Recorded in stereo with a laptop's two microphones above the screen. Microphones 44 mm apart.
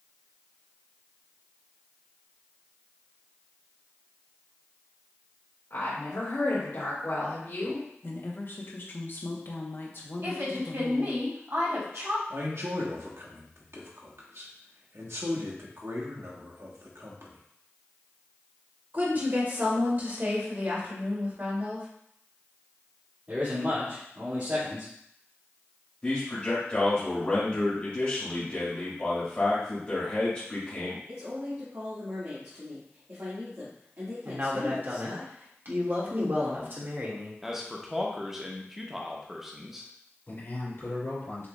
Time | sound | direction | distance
5.7 | a woman speaking | 60° left (ahead or behind) | 2.5 m
8.0 | a woman speaking | 55° left (ahead or behind) | 1.1 m
10.2 | a woman speaking | 75° right (ahead or behind) | 2 m
12.3 | a man speaking | 70° right (ahead or behind) | 1.3 m
18.9 | a woman speaking | 45° right (ahead or behind) | 2.5 m
23.3 | a man speaking | 45° right (ahead or behind) | 2.5 m
26.0 | a man speaking | 25° left (ahead or behind) | 1.8 m
31.1 | a woman speaking | 65° right (ahead or behind) | 1.7 m
34.2 | a man speaking | 50° right (ahead or behind) | 1.7 m
37.4 | a man speaking | 10° right (ahead or behind) | 0.7 m
40.3 | a man speaking | 65° left (ahead or behind) | 2.5 m